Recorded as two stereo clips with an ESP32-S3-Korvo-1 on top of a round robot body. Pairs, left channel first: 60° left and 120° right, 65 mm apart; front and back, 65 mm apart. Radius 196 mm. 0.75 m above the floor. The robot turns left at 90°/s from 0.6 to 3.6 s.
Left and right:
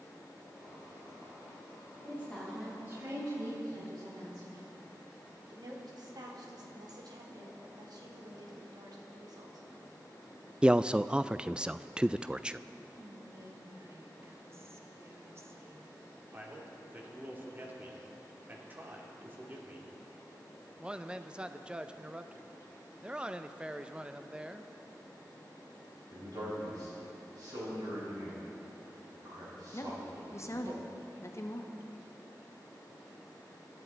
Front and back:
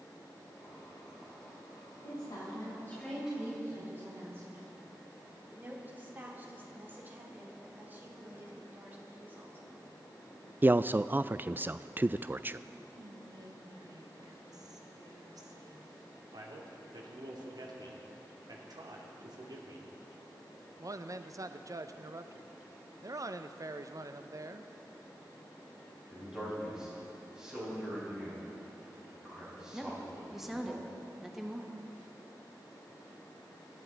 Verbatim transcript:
It's that uh, strange weakness, I answered. Notice that this message had been particularly important to Sultan. He also offered himself to the torture. I hope that you will forget me and try to forgive me. One of the men beside the judge interrupted. There aren't any fairies running up there. In the darkness, cylinder in hand, crept softly. No, you sounded. Nothing more.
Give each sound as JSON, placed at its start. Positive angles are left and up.
{"t": 2.0, "sound": "a woman speaking", "azimuth_deg": 15, "distance_m": 7.0}
{"t": 5.5, "sound": "a woman speaking", "azimuth_deg": -120, "distance_m": 3.5}
{"t": 10.6, "sound": "a man speaking", "azimuth_deg": 180, "distance_m": 0.5}
{"t": 12.9, "sound": "whispering", "azimuth_deg": -165, "distance_m": 2.0}
{"t": 16.3, "sound": "a man speaking", "azimuth_deg": 180, "distance_m": 3.0}
{"t": 20.8, "sound": "a man speaking", "azimuth_deg": 165, "distance_m": 0.8}
{"t": 26.1, "sound": "a man speaking", "azimuth_deg": -100, "distance_m": 7.0}
{"t": 29.7, "sound": "a woman speaking", "azimuth_deg": 95, "distance_m": 1.9}